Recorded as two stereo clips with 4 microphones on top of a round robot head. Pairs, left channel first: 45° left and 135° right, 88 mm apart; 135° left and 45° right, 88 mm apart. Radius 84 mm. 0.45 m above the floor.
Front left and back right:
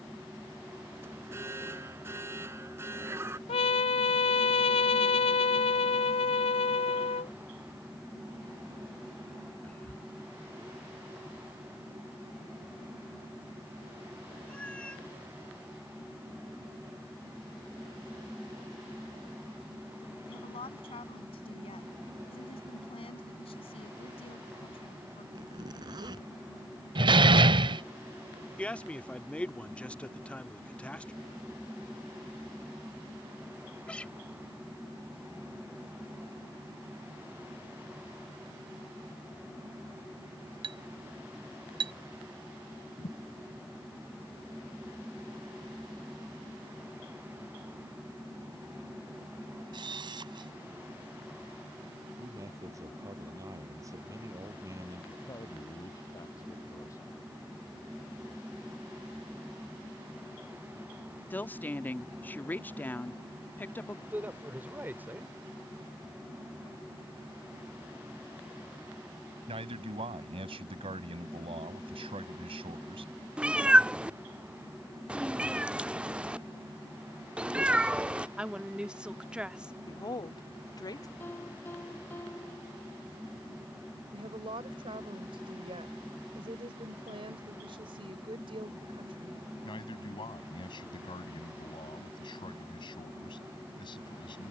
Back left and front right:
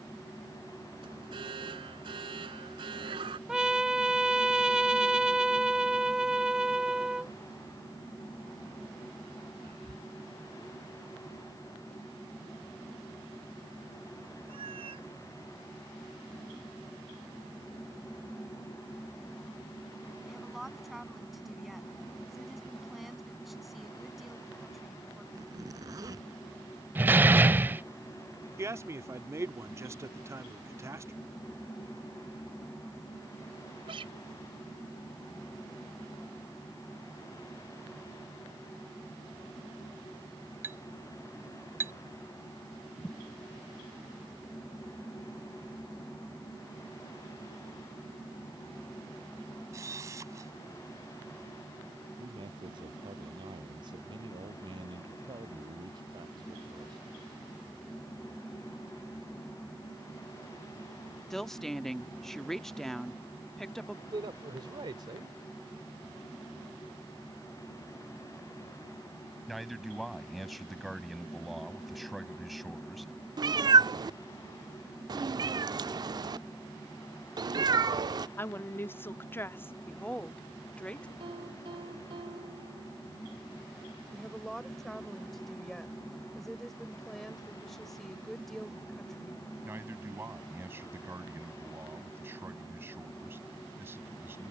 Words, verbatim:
He asked me if I'd made one just at the time of the catastrophe. Still standing, she reached down, picked up a... Stood up for his rights, eh? Neither do I, answered the guardian of the law with a shrug of his shoulders. I want a new silk dress. Behold, Drake. We have a lot of traveling to do yet, as it has been planned that we shall see a good deal of the country. Neither do I, answered the guardian of the law with a shrug of his shoulders. This is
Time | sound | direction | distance
1.0 | an alarm | 70° right | ?
3.5 | a trumpet | 35° left | ?
9.6 | whispering | 25° right | ?
14.5 | a cat meowing | 30° right | ?
20.2 | a woman speaking | 40° left | ?
25.3 | a zipper | 95° right | ?
26.9 | a door slam | 115° right | ?
28.6 | a man speaking | 20° right | ?
33.9 | a guitar | 30° right | ?
40.6 | a clink | 110° right | ?
43.0 | a thud | 55° left | ?
49.7 | a camera shutter | 100° right | ?
52.2 | a man speaking | 80° right | ?
55.3 | a man speaking | 5° right | ?
61.3 | a woman speaking | 55° left | ?
64.1 | a man speaking | 70° right | ?
69.5 | a man speaking | 135° right | ?
73.4 | a cat meowing | 60° right | ?
78.4 | a woman speaking | 160° left | ?
79.9 | a woman speaking | 60° left | ?
81.2 | a piano | 20° right | ?
84.1 | a woman speaking | 140° right | ?
89.6 | a man speaking | 15° left | ?